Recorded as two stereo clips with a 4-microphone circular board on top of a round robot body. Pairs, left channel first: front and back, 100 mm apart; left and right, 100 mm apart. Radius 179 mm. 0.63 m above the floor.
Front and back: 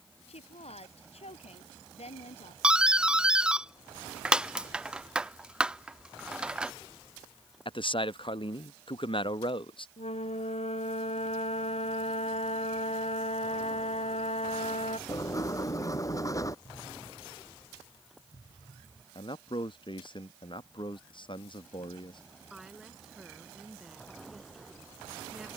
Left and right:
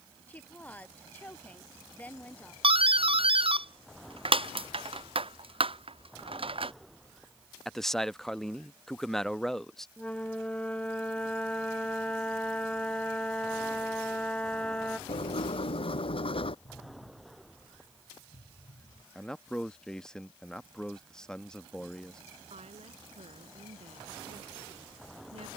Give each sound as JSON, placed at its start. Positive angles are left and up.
{"t": 0.3, "sound": "a woman speaking", "azimuth_deg": 15}
{"t": 2.6, "sound": "a doorbell", "azimuth_deg": -100}
{"t": 7.7, "sound": "a man speaking", "azimuth_deg": 5}
{"t": 10.0, "sound": "a flute", "azimuth_deg": 10}
{"t": 15.1, "sound": "writing", "azimuth_deg": 60}
{"t": 16.6, "sound": "an explosion", "azimuth_deg": 55}
{"t": 19.1, "sound": "a man speaking", "azimuth_deg": 10}
{"t": 22.5, "sound": "a woman speaking", "azimuth_deg": -95}